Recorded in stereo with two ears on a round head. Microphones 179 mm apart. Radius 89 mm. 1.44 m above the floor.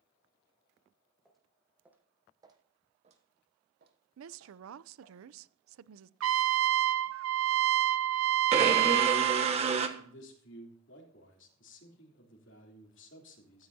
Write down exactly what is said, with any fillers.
Mister Rossiter's, said Missus In this view, likewise, the sinking of the value of subsidies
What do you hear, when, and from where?
1.2 s footsteps: centre (ahead or behind), 3 m; by 5.2 s 65° right (ahead or behind), 3 m
4.2 s a woman speaking: 75° right (ahead or behind), 0.5 m
6.2 s a trumpet: 75° right (ahead or behind), 0.8 m
8.5 s a blender: 30° right (ahead or behind), 1.5 m
10.0 s a man speaking: 65° left (ahead or behind), 3.5 m